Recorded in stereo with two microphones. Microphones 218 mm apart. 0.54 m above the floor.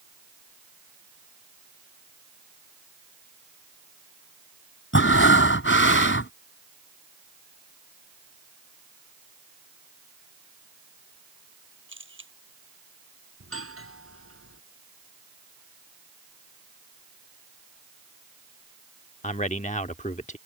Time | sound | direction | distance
4.9 | breathing | 60° left (ahead or behind) | ?
11.9 | a camera shutter | 60° right (ahead or behind) | ?
13.4 | a doorbell | 75° right (ahead or behind) | ?
19.2 | a man speaking | 30° left (ahead or behind) | ?